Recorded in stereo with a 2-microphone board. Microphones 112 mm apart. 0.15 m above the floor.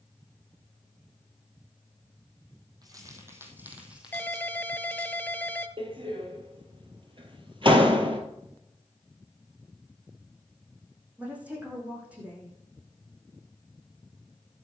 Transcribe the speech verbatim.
Let us take our walk today.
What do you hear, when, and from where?
2.8 s keys jangling: 35° right (ahead or behind), 4 m; by 5.1 s 15° left (ahead or behind), 4.5 m
4.1 s a ringtone: 15° left (ahead or behind), 1.2 m
5.8 s a door slam: 50° right (ahead or behind), 2.5 m
11.2 s a woman speaking: 10° right (ahead or behind), 7.5 m